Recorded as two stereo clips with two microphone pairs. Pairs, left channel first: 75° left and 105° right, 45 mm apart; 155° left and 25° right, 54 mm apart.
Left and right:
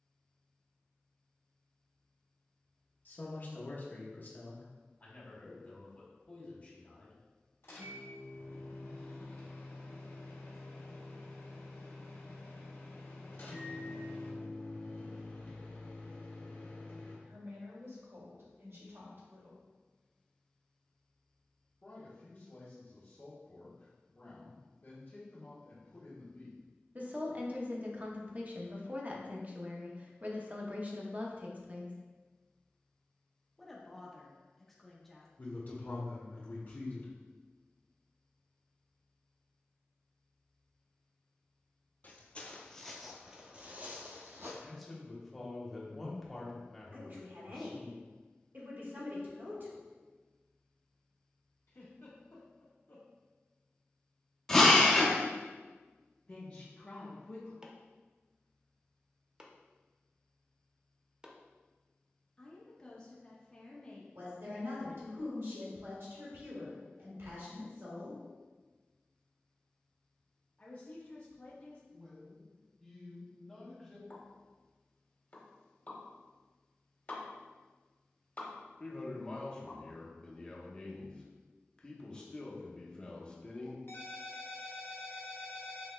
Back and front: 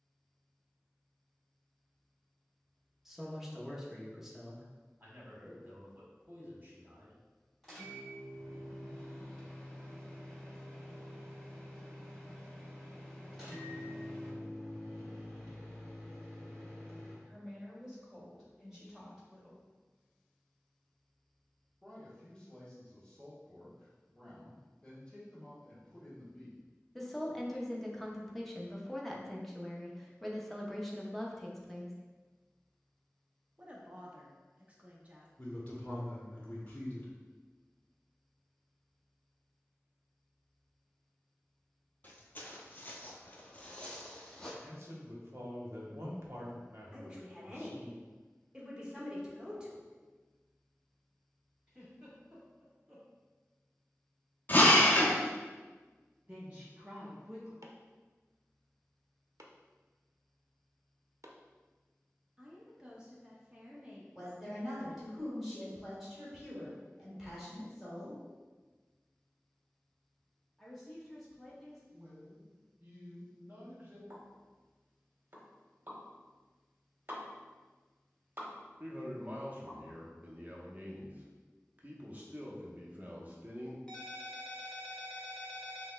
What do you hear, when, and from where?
3.0 s a man speaking: 55° left, 0.7 m
5.0 s a man speaking: 25° left, 1.7 m
7.6 s a microwave: 70° left, 1.5 m
13.3 s a microwave: 60° left, 1.8 m
17.3 s a woman speaking: 110° right, 2.0 m
21.8 s a man speaking: 95° left, 1.6 m
26.9 s a woman speaking: 120° right, 0.7 m
33.6 s a woman speaking: 5° right, 0.7 m
35.4 s a man speaking: 100° left, 1.0 m
42.0 s footsteps: 110° left, 0.9 m; by 44.5 s 125° right, 1.1 m
44.6 s a man speaking: 15° right, 1.0 m
46.9 s a woman speaking: 95° right, 1.3 m
51.7 s a giggle: 50° left, 1.5 m
54.5 s a drill: 150° left, 0.6 m
56.3 s a woman speaking: 35° left, 0.9 m
57.6 s chopping: 30° right, 0.5 m
62.4 s a woman speaking: 25° left, 0.7 m
64.2 s a woman speaking: 110° right, 1.9 m
70.6 s a woman speaking: 70° left, 0.6 m
71.9 s a man speaking: 5° right, 1.3 m
74.1 s a pop: 25° left, 1.1 m
78.8 s a man speaking: 15° left, 0.8 m
83.9 s a ringtone: 85° left, 0.8 m